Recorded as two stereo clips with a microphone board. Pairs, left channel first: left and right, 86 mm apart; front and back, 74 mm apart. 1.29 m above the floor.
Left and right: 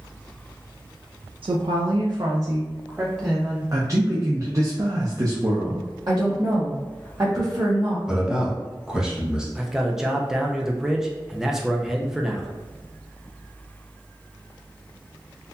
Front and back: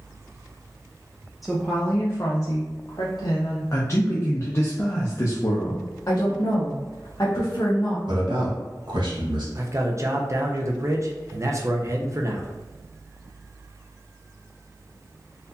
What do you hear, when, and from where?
1.4 s a woman speaking: 90° right, 0.7 m; by 3.6 s 10° right, 1.0 m
3.7 s a man speaking: 45° right, 0.7 m
6.1 s a woman speaking: 50° right, 1.0 m
8.1 s a man speaking: 170° right, 1.4 m
9.6 s a man speaking: 170° right, 0.7 m